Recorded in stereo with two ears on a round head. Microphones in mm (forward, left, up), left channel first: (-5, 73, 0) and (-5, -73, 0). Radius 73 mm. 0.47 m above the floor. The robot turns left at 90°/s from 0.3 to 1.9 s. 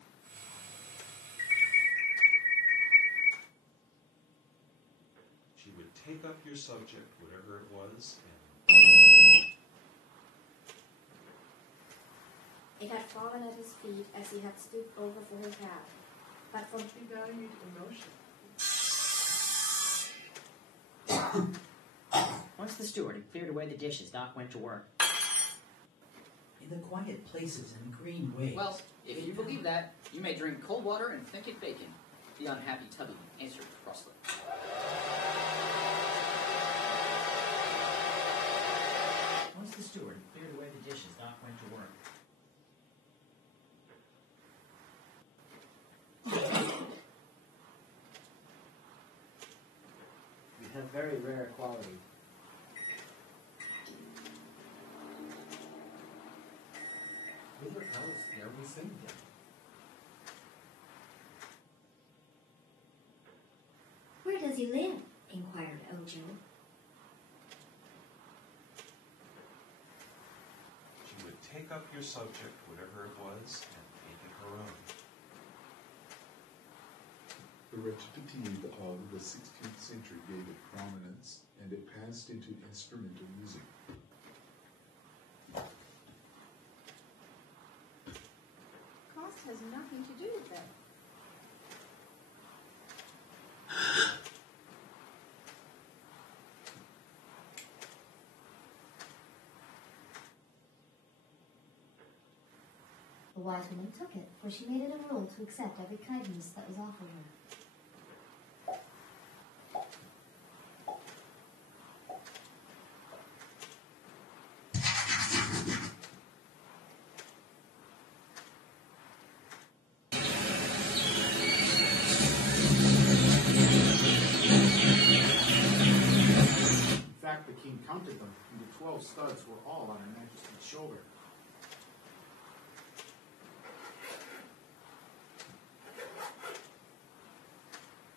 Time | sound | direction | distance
1.4 | an alarm | 40° right | 1.0 m
5.6 | a man speaking | 45° left (ahead or behind) | 1.0 m
8.7 | an alarm | 15° right (ahead or behind) | 1.9 m
12.8 | a woman speaking | 25° left (ahead or behind) | 0.8 m
16.9 | a woman speaking | 5° left (ahead or behind) | 1.6 m
18.6 | sawing | 50° right (ahead or behind) | 0.6 m
21.1 | throat clearing | 25° left (ahead or behind) | 2.5 m
22.6 | a man speaking | 10° left (ahead or behind) | 0.7 m
25.0 | cutlery clinking | 10° right (ahead or behind) | 0.6 m
26.6 | a man speaking | 30° left (ahead or behind) | 1.2 m
28.5 | a man speaking | 25° left (ahead or behind) | 0.8 m
34.2 | a hair dryer | 10° left (ahead or behind) | 2.5 m
39.5 | a man speaking | 50° right (ahead or behind) | 1.8 m
46.2 | a splash | 25° right (ahead or behind) | 0.5 m
50.6 | a man speaking | centre (ahead or behind) | 1.1 m
52.8 | a microwave | 25° left (ahead or behind) | 0.8 m
57.6 | a man speaking | 30° left (ahead or behind) | 2.5 m
64.2 | a woman speaking | 25° right (ahead or behind) | 1.3 m
71.0 | a man speaking | 10° right (ahead or behind) | 1.7 m
77.7 | a man speaking | 5° right (ahead or behind) | 1.1 m
83.9 | a thud | 30° left (ahead or behind) | 1.9 m
89.1 | a woman speaking | 25° left (ahead or behind) | 0.9 m
93.7 | a gasp | centre (ahead or behind) | 1.9 m
97.6 | a finger snap | 15° left (ahead or behind) | 1.5 m
103.3 | a woman speaking | 20° left (ahead or behind) | 2.5 m
108.7 | a pop | 25° left (ahead or behind) | 2.5 m
114.7 | writing | centre (ahead or behind) | 2.5 m
120.1 | a bird | 60° right (ahead or behind) | 0.6 m
127.1 | a man speaking | 15° right (ahead or behind) | 1.2 m
133.6 | a zipper | 5° left (ahead or behind) | 1.7 m